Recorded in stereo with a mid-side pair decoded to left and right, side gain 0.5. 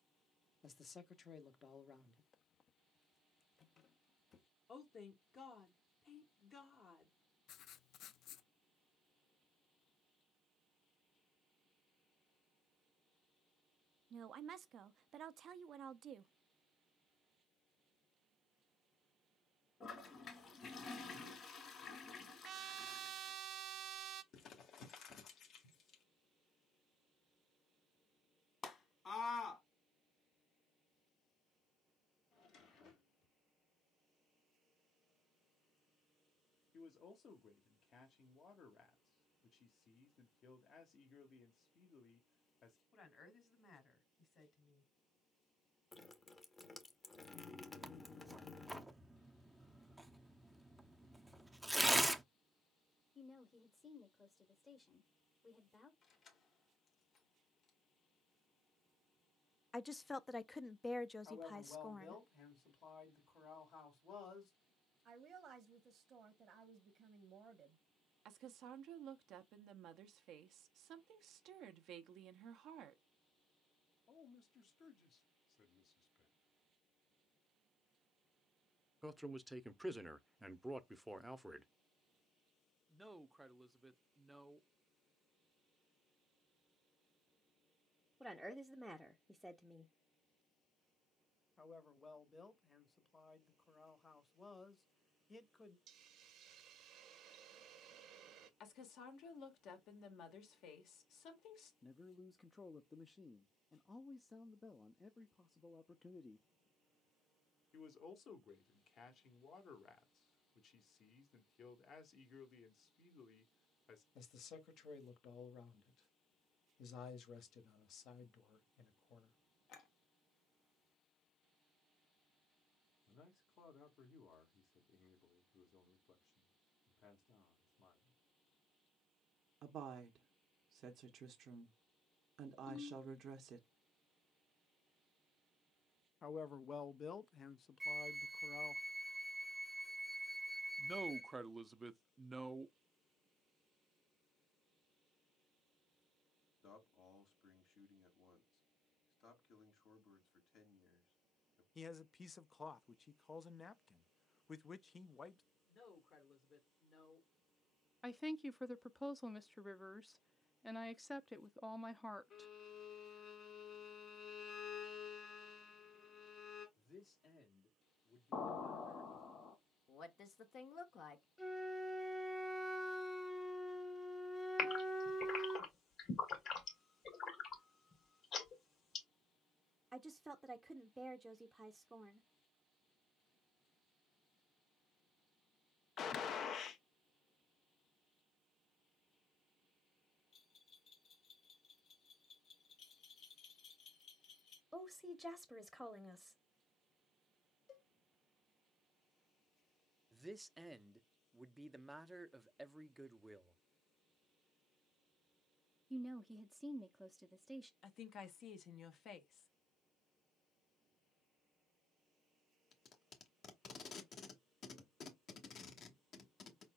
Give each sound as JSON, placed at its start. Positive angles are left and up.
{"t": 0.6, "sound": "a man speaking", "azimuth_deg": 40, "distance_m": 1.0}
{"t": 2.3, "sound": "a squeak", "azimuth_deg": 45, "distance_m": 0.8}
{"t": 4.7, "sound": "a woman speaking", "azimuth_deg": 50, "distance_m": 1.3}
{"t": 7.5, "sound": "writing", "azimuth_deg": 70, "distance_m": 0.6}
{"t": 14.1, "sound": "a woman speaking", "azimuth_deg": -55, "distance_m": 0.6}
{"t": 19.8, "sound": "a toilet flushing", "azimuth_deg": 50, "distance_m": 2.5}
{"t": 22.4, "sound": "a trumpet", "azimuth_deg": -60, "distance_m": 0.6}
{"t": 24.3, "sound": "crumpling", "azimuth_deg": 65, "distance_m": 1.5}
{"t": 28.6, "sound": "a scream", "azimuth_deg": 45, "distance_m": 1.9}
{"t": 32.3, "sound": "a drawer", "azimuth_deg": 65, "distance_m": 2.0}
{"t": 36.7, "sound": "a man speaking", "azimuth_deg": 55, "distance_m": 1.2}
{"t": 42.9, "sound": "a woman speaking", "azimuth_deg": 55, "distance_m": 2.5}
{"t": 45.9, "sound": "dripping", "azimuth_deg": 25, "distance_m": 1.0}
{"t": 47.8, "sound": "tearing paper", "azimuth_deg": -5, "distance_m": 0.6}
{"t": 53.1, "sound": "a woman speaking", "azimuth_deg": 30, "distance_m": 1.1}
{"t": 56.0, "sound": "keys jangling", "azimuth_deg": 55, "distance_m": 1.8}
{"t": 59.7, "sound": "a woman speaking", "azimuth_deg": 20, "distance_m": 0.6}
{"t": 61.2, "sound": "a man speaking", "azimuth_deg": 60, "distance_m": 2.0}
{"t": 65.0, "sound": "a woman speaking", "azimuth_deg": -50, "distance_m": 1.0}
{"t": 68.2, "sound": "a woman speaking", "azimuth_deg": -70, "distance_m": 0.6}
{"t": 74.1, "sound": "a man speaking", "azimuth_deg": 60, "distance_m": 1.5}
{"t": 79.0, "sound": "a man speaking", "azimuth_deg": -5, "distance_m": 0.8}
{"t": 82.9, "sound": "a man speaking", "azimuth_deg": -10, "distance_m": 0.7}
{"t": 88.2, "sound": "a woman speaking", "azimuth_deg": 0, "distance_m": 0.7}
{"t": 91.6, "sound": "a man speaking", "azimuth_deg": 25, "distance_m": 1.2}
{"t": 95.9, "sound": "a hiss", "azimuth_deg": -65, "distance_m": 1.1}
{"t": 98.6, "sound": "a woman speaking", "azimuth_deg": 70, "distance_m": 1.7}
{"t": 101.8, "sound": "a man speaking", "azimuth_deg": 25, "distance_m": 0.6}
{"t": 107.7, "sound": "a man speaking", "azimuth_deg": 55, "distance_m": 1.5}
{"t": 114.2, "sound": "a man speaking", "azimuth_deg": 70, "distance_m": 1.3}
{"t": 119.7, "sound": "a clink", "azimuth_deg": 70, "distance_m": 1.3}
{"t": 123.1, "sound": "a man speaking", "azimuth_deg": 60, "distance_m": 1.6}
{"t": 129.6, "sound": "a woman speaking", "azimuth_deg": -60, "distance_m": 0.8}
{"t": 132.7, "sound": "a ringtone", "azimuth_deg": 65, "distance_m": 2.5}
{"t": 136.2, "sound": "a man speaking", "azimuth_deg": 45, "distance_m": 0.5}
{"t": 137.8, "sound": "a flute", "azimuth_deg": -10, "distance_m": 0.8}
{"t": 140.8, "sound": "a man speaking", "azimuth_deg": -25, "distance_m": 0.6}
{"t": 146.6, "sound": "a man speaking", "azimuth_deg": 65, "distance_m": 2.0}
{"t": 151.8, "sound": "a man speaking", "azimuth_deg": 35, "distance_m": 0.5}
{"t": 155.7, "sound": "a man speaking", "azimuth_deg": 55, "distance_m": 1.6}
{"t": 158.0, "sound": "a woman speaking", "azimuth_deg": 10, "distance_m": 0.6}
{"t": 162.3, "sound": "a violin", "azimuth_deg": 50, "distance_m": 2.5}
{"t": 166.8, "sound": "a man speaking", "azimuth_deg": 55, "distance_m": 1.3}
{"t": 168.3, "sound": "an explosion", "azimuth_deg": 50, "distance_m": 2.0}
{"t": 169.9, "sound": "a woman speaking", "azimuth_deg": 60, "distance_m": 0.9}
{"t": 171.4, "sound": "a flute", "azimuth_deg": 10, "distance_m": 1.0}
{"t": 174.6, "sound": "a gasp", "azimuth_deg": 60, "distance_m": 2.0}
{"t": 179.9, "sound": "a woman speaking", "azimuth_deg": -15, "distance_m": 0.7}
{"t": 186.0, "sound": "a gunshot", "azimuth_deg": 55, "distance_m": 0.7}
{"t": 190.3, "sound": "a bell", "azimuth_deg": 50, "distance_m": 1.4}
{"t": 192.8, "sound": "a bell", "azimuth_deg": 60, "distance_m": 2.0}
{"t": 194.7, "sound": "a woman speaking", "azimuth_deg": 5, "distance_m": 0.9}
{"t": 197.7, "sound": "a cowbell", "azimuth_deg": 50, "distance_m": 1.5}
{"t": 200.1, "sound": "a man speaking", "azimuth_deg": -10, "distance_m": 0.6}
{"t": 205.9, "sound": "a woman speaking", "azimuth_deg": -5, "distance_m": 0.6}
{"t": 207.8, "sound": "a woman speaking", "azimuth_deg": 60, "distance_m": 1.0}
{"t": 212.7, "sound": "tape being pulled", "azimuth_deg": 55, "distance_m": 1.3}